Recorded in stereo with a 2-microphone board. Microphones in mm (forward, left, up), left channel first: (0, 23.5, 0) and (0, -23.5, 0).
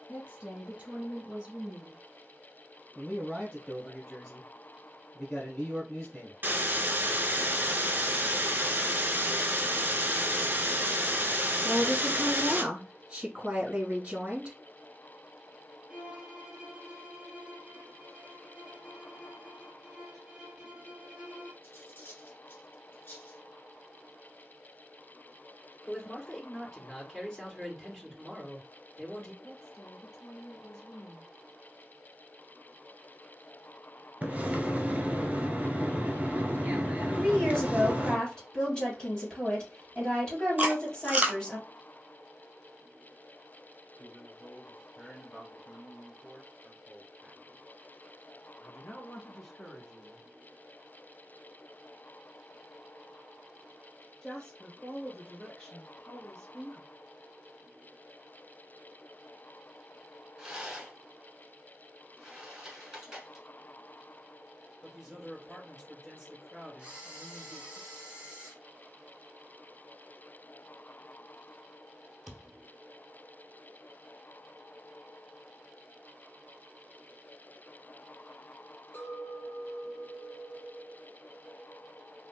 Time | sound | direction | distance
0.1 | a woman speaking | 20° right (ahead or behind) | 1.1 m
3.0 | a man speaking | 5° left (ahead or behind) | 2 m
6.4 | a hiss | 45° right (ahead or behind) | 0.5 m
11.6 | a woman speaking | 20° right (ahead or behind) | 1.2 m
15.9 | a violin | 15° right (ahead or behind) | 1.3 m
21.6 | cutlery clinking | 50° left (ahead or behind) | 1.3 m
25.9 | a man speaking | 10° left (ahead or behind) | 2 m
29.4 | a woman speaking | 5° left (ahead or behind) | 1.2 m
34.2 | a splash | 30° right (ahead or behind) | 0.9 m
37.2 | a woman speaking | 15° left (ahead or behind) | 2.5 m
40.6 | chewing | 30° right (ahead or behind) | 0.7 m
44.0 | a man speaking | 5° left (ahead or behind) | 1.5 m
48.6 | a man speaking | 5° left (ahead or behind) | 1.1 m
54.2 | a woman speaking | 10° left (ahead or behind) | 2.5 m
60.4 | a rattle | 10° right (ahead or behind) | 1.4 m
64.8 | a man speaking | 5° right (ahead or behind) | 1.7 m
66.8 | a camera shutter | 20° right (ahead or behind) | 1.3 m
72.3 | a thud | 10° right (ahead or behind) | 0.7 m
78.9 | a clink | 50° left (ahead or behind) | 1.1 m